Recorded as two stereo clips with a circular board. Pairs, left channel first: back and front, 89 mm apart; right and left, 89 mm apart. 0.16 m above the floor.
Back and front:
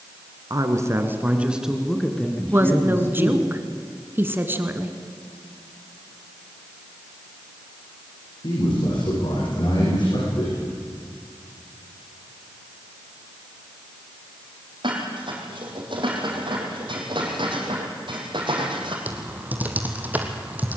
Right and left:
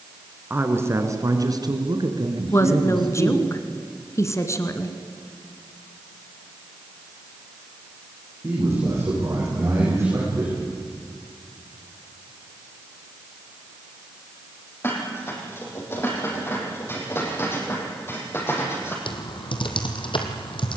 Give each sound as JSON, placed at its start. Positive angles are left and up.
{"t": 0.5, "sound": "a woman speaking", "azimuth_deg": 30, "distance_m": 2.5}
{"t": 2.5, "sound": "a woman speaking", "azimuth_deg": -55, "distance_m": 1.8}
{"t": 8.4, "sound": "a man speaking", "azimuth_deg": 150, "distance_m": 9.0}
{"t": 14.8, "sound": "dishes clattering", "azimuth_deg": -30, "distance_m": 4.5}
{"t": 19.1, "sound": "typing on a keyboard", "azimuth_deg": -75, "distance_m": 2.0}